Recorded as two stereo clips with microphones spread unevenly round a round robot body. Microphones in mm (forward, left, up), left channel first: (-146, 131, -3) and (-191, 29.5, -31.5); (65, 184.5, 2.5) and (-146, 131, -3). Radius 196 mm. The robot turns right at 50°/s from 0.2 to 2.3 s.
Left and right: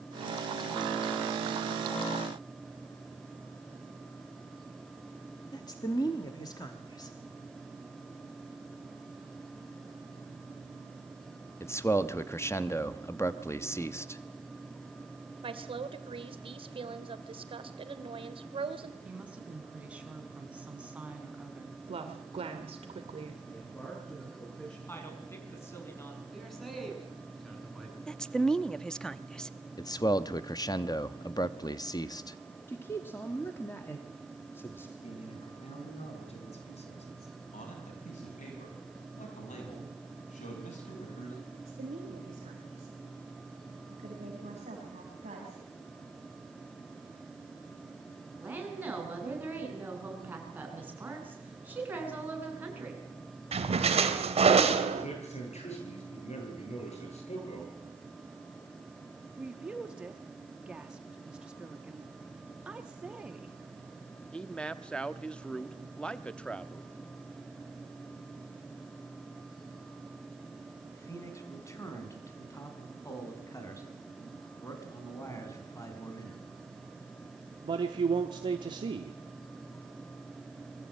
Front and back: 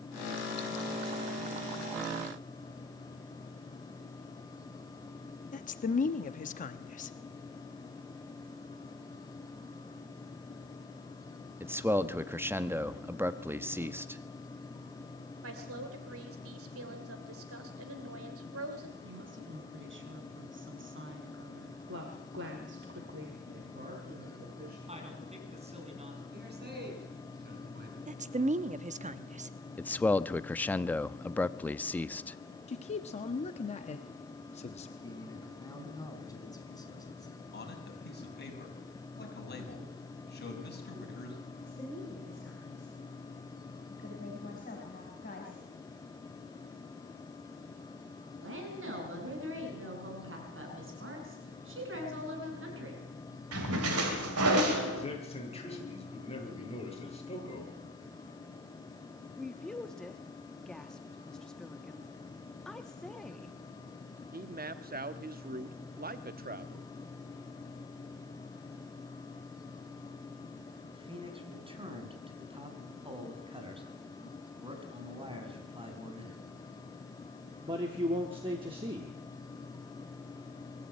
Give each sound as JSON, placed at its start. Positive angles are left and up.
{"t": 5.5, "sound": "a woman speaking", "azimuth_deg": 5, "distance_m": 0.9}
{"t": 11.6, "sound": "a man speaking", "azimuth_deg": 135, "distance_m": 1.0}
{"t": 15.4, "sound": "a woman speaking", "azimuth_deg": -140, "distance_m": 2.5}
{"t": 19.0, "sound": "a woman speaking", "azimuth_deg": 170, "distance_m": 5.0}
{"t": 21.9, "sound": "a woman speaking", "azimuth_deg": -120, "distance_m": 2.5}
{"t": 23.4, "sound": "a man speaking", "azimuth_deg": 145, "distance_m": 8.5}
{"t": 24.9, "sound": "a woman speaking", "azimuth_deg": 135, "distance_m": 7.5}
{"t": 26.3, "sound": "a man speaking", "azimuth_deg": 155, "distance_m": 8.5}
{"t": 28.1, "sound": "a woman speaking", "azimuth_deg": 165, "distance_m": 0.9}
{"t": 29.8, "sound": "a man speaking", "azimuth_deg": 90, "distance_m": 0.6}
{"t": 32.7, "sound": "a man speaking", "azimuth_deg": -20, "distance_m": 0.7}
{"t": 35.0, "sound": "a man speaking", "azimuth_deg": 90, "distance_m": 6.0}
{"t": 37.5, "sound": "a man speaking", "azimuth_deg": 55, "distance_m": 6.0}
{"t": 41.5, "sound": "a woman speaking", "azimuth_deg": -70, "distance_m": 2.5}
{"t": 43.9, "sound": "a woman speaking", "azimuth_deg": -55, "distance_m": 3.5}
{"t": 48.4, "sound": "a woman speaking", "azimuth_deg": 175, "distance_m": 7.0}
{"t": 53.5, "sound": "a splash", "azimuth_deg": -135, "distance_m": 2.5}
{"t": 55.0, "sound": "a man speaking", "azimuth_deg": 75, "distance_m": 10.0}
{"t": 59.4, "sound": "a woman speaking", "azimuth_deg": -75, "distance_m": 0.7}
{"t": 64.3, "sound": "a man speaking", "azimuth_deg": 155, "distance_m": 0.9}
{"t": 70.9, "sound": "a man speaking", "azimuth_deg": 130, "distance_m": 5.5}
{"t": 77.6, "sound": "a man speaking", "azimuth_deg": -95, "distance_m": 0.8}